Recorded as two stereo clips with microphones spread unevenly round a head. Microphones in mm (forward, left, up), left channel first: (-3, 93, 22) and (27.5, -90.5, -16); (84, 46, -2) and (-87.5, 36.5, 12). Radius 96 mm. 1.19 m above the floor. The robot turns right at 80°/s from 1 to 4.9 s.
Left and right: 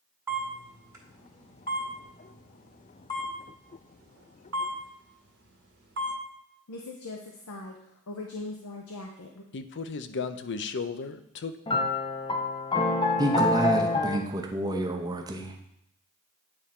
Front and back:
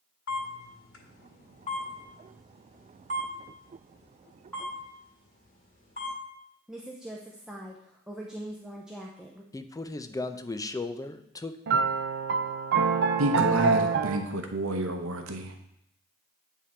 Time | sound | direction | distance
0.3 | a camera shutter | straight ahead | 2 m
6.7 | a woman speaking | 95° left | 0.8 m
9.5 | a man speaking | 75° left | 0.5 m
11.7 | a piano | 170° left | 0.5 m
13.2 | a man speaking | 155° right | 0.8 m